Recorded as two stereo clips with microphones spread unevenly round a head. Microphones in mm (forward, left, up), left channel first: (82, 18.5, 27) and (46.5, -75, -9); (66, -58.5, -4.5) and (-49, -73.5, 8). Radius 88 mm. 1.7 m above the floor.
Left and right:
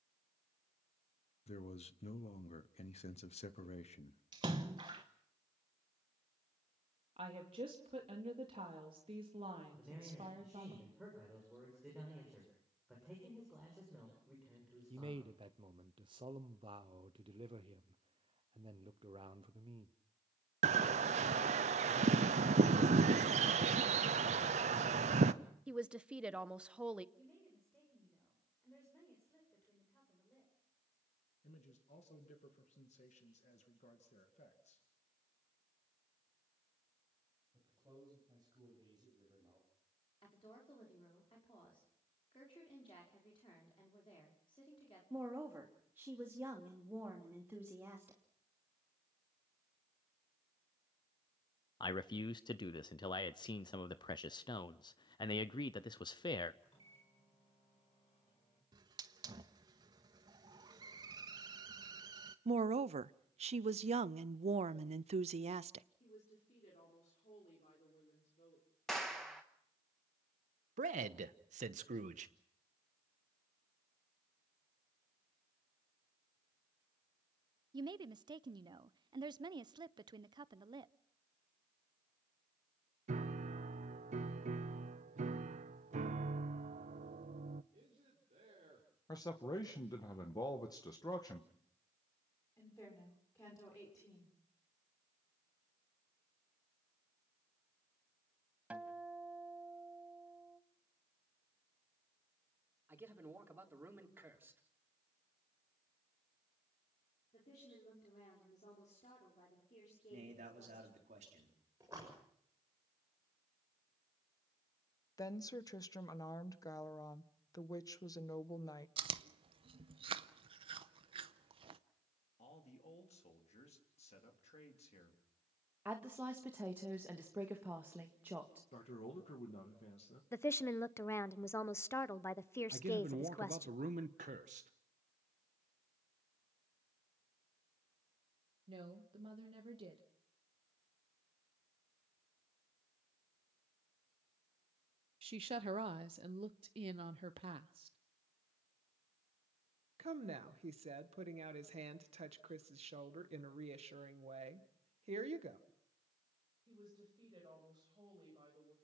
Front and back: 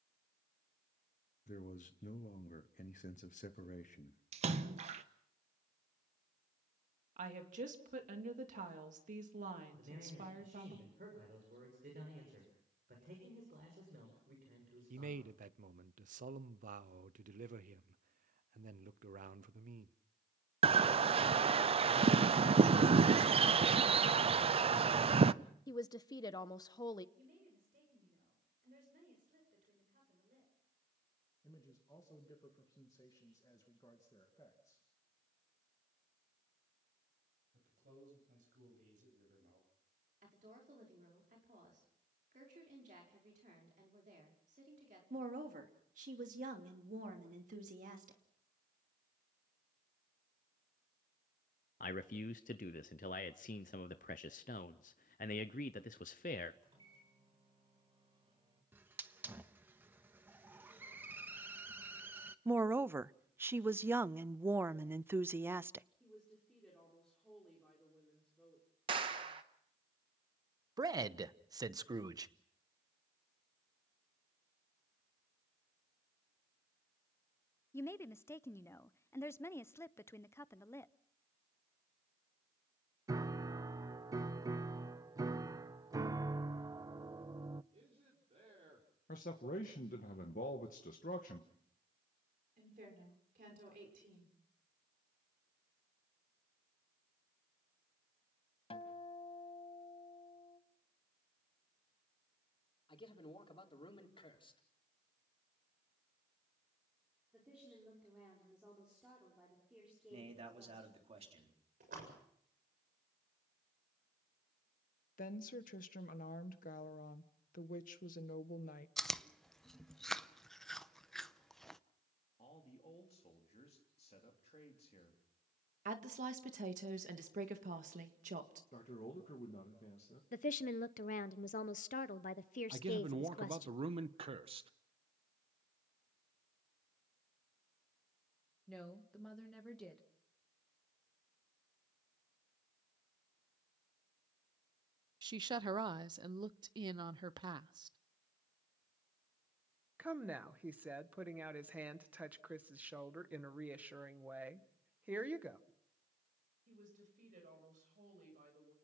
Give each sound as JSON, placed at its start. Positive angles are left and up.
{"t": 1.5, "sound": "a man speaking", "azimuth_deg": 60, "distance_m": 0.9}
{"t": 4.3, "sound": "a splash", "azimuth_deg": 175, "distance_m": 1.0}
{"t": 7.2, "sound": "a woman speaking", "azimuth_deg": -170, "distance_m": 2.5}
{"t": 9.7, "sound": "a man speaking", "azimuth_deg": 160, "distance_m": 6.5}
{"t": 14.9, "sound": "a man speaking", "azimuth_deg": -170, "distance_m": 0.7}
{"t": 20.6, "sound": "a bird", "azimuth_deg": -135, "distance_m": 0.6}
{"t": 25.7, "sound": "a woman speaking", "azimuth_deg": 5, "distance_m": 0.7}
{"t": 27.1, "sound": "a woman speaking", "azimuth_deg": 145, "distance_m": 7.5}
{"t": 31.4, "sound": "a man speaking", "azimuth_deg": 80, "distance_m": 2.0}
{"t": 37.5, "sound": "a man speaking", "azimuth_deg": 175, "distance_m": 9.5}
{"t": 40.2, "sound": "a woman speaking", "azimuth_deg": 135, "distance_m": 5.5}
{"t": 45.1, "sound": "a woman speaking", "azimuth_deg": 165, "distance_m": 2.5}
{"t": 51.8, "sound": "a man speaking", "azimuth_deg": 40, "distance_m": 0.5}
{"t": 56.6, "sound": "a microwave", "azimuth_deg": 125, "distance_m": 4.5}
{"t": 58.7, "sound": "a hiss", "azimuth_deg": -165, "distance_m": 0.9}
{"t": 62.5, "sound": "a woman speaking", "azimuth_deg": -100, "distance_m": 0.7}
{"t": 66.0, "sound": "a woman speaking", "azimuth_deg": 95, "distance_m": 4.0}
{"t": 68.9, "sound": "a clap", "azimuth_deg": 145, "distance_m": 1.1}
{"t": 70.8, "sound": "a man speaking", "azimuth_deg": -125, "distance_m": 1.0}
{"t": 77.7, "sound": "a woman speaking", "azimuth_deg": -60, "distance_m": 0.6}
{"t": 83.1, "sound": "a piano", "azimuth_deg": -110, "distance_m": 0.7}
{"t": 87.7, "sound": "a man speaking", "azimuth_deg": -145, "distance_m": 5.0}
{"t": 89.1, "sound": "a man speaking", "azimuth_deg": 30, "distance_m": 1.3}
{"t": 92.6, "sound": "a woman speaking", "azimuth_deg": 145, "distance_m": 6.5}
{"t": 98.7, "sound": "a guitar", "azimuth_deg": -15, "distance_m": 2.5}
{"t": 102.9, "sound": "a man speaking", "azimuth_deg": -35, "distance_m": 4.0}
{"t": 107.3, "sound": "a woman speaking", "azimuth_deg": 105, "distance_m": 5.0}
{"t": 110.1, "sound": "a man speaking", "azimuth_deg": -140, "distance_m": 4.0}
{"t": 111.8, "sound": "a splash", "azimuth_deg": 170, "distance_m": 7.5}
{"t": 115.2, "sound": "a woman speaking", "azimuth_deg": 20, "distance_m": 1.3}
{"t": 119.0, "sound": "chewing", "azimuth_deg": -85, "distance_m": 0.7}
{"t": 122.4, "sound": "a man speaking", "azimuth_deg": 65, "distance_m": 3.5}
{"t": 125.8, "sound": "a woman speaking", "azimuth_deg": 165, "distance_m": 1.8}
{"t": 128.7, "sound": "a man speaking", "azimuth_deg": 65, "distance_m": 2.0}
{"t": 130.3, "sound": "a woman speaking", "azimuth_deg": 15, "distance_m": 0.8}
{"t": 132.7, "sound": "a man speaking", "azimuth_deg": -150, "distance_m": 0.9}
{"t": 138.7, "sound": "a woman speaking", "azimuth_deg": -80, "distance_m": 2.0}
{"t": 145.2, "sound": "a woman speaking", "azimuth_deg": -165, "distance_m": 0.5}
{"t": 150.0, "sound": "a woman speaking", "azimuth_deg": -95, "distance_m": 1.6}
{"t": 156.7, "sound": "a woman speaking", "azimuth_deg": 180, "distance_m": 8.5}